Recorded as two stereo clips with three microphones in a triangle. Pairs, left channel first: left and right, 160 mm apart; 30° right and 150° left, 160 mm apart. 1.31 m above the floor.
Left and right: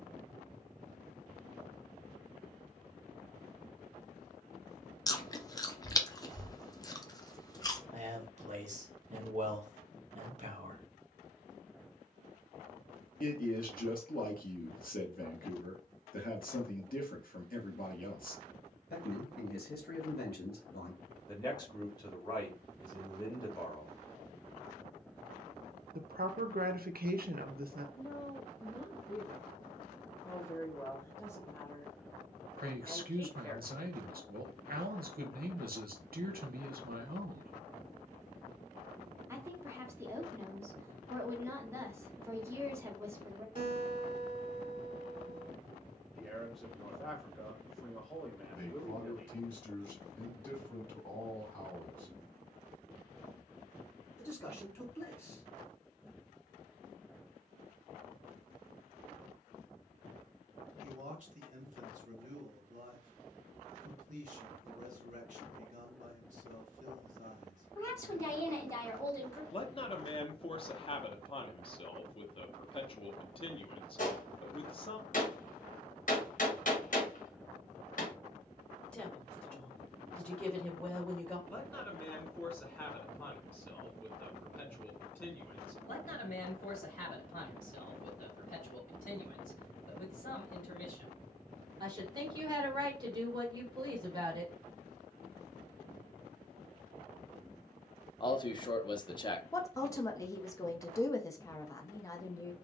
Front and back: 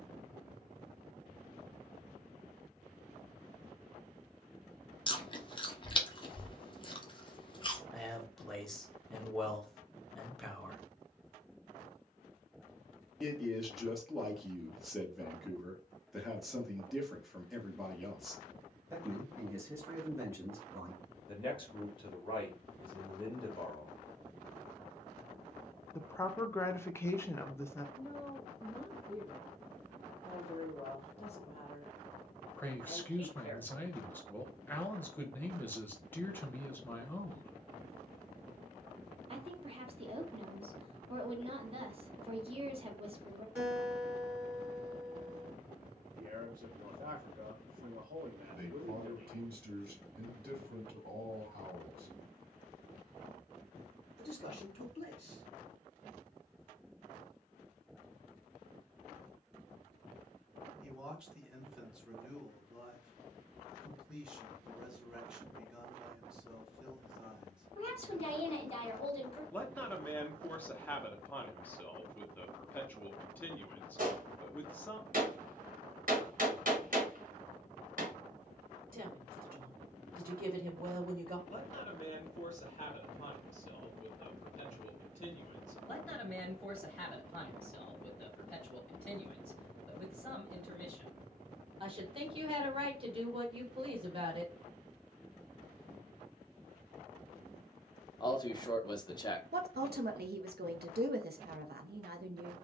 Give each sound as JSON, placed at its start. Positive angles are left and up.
{"t": 5.1, "sound": "chewing", "azimuth_deg": 25, "distance_m": 0.5}
{"t": 7.9, "sound": "a man speaking", "azimuth_deg": -120, "distance_m": 0.9}
{"t": 13.2, "sound": "a man speaking", "azimuth_deg": 60, "distance_m": 1.2}
{"t": 18.9, "sound": "a man speaking", "azimuth_deg": 75, "distance_m": 1.4}
{"t": 21.3, "sound": "a man speaking", "azimuth_deg": 25, "distance_m": 1.7}
{"t": 25.9, "sound": "a woman speaking", "azimuth_deg": -105, "distance_m": 0.5}
{"t": 27.9, "sound": "a woman speaking", "azimuth_deg": 25, "distance_m": 1.8}
{"t": 30.2, "sound": "a woman speaking", "azimuth_deg": 15, "distance_m": 1.1}
{"t": 32.6, "sound": "a man speaking", "azimuth_deg": -110, "distance_m": 0.7}
{"t": 39.3, "sound": "a woman speaking", "azimuth_deg": -160, "distance_m": 0.9}
{"t": 43.5, "sound": "a guitar", "azimuth_deg": 70, "distance_m": 2.0}
{"t": 46.1, "sound": "a man speaking", "azimuth_deg": 180, "distance_m": 1.2}
{"t": 48.5, "sound": "a man speaking", "azimuth_deg": 165, "distance_m": 1.5}
{"t": 54.2, "sound": "a man speaking", "azimuth_deg": 15, "distance_m": 1.7}
{"t": 60.8, "sound": "a man speaking", "azimuth_deg": -125, "distance_m": 1.2}
{"t": 67.8, "sound": "a woman speaking", "azimuth_deg": 20, "distance_m": 1.5}
{"t": 69.5, "sound": "a man speaking", "azimuth_deg": 45, "distance_m": 0.7}
{"t": 74.0, "sound": "a gunshot", "azimuth_deg": 120, "distance_m": 1.1}
{"t": 78.9, "sound": "a woman speaking", "azimuth_deg": 175, "distance_m": 1.5}
{"t": 81.5, "sound": "a man speaking", "azimuth_deg": 10, "distance_m": 1.7}
{"t": 85.9, "sound": "a man speaking", "azimuth_deg": 55, "distance_m": 1.9}
{"t": 91.8, "sound": "a woman speaking", "azimuth_deg": -155, "distance_m": 1.2}
{"t": 98.2, "sound": "a man speaking", "azimuth_deg": 30, "distance_m": 0.6}
{"t": 99.5, "sound": "a woman speaking", "azimuth_deg": 160, "distance_m": 0.6}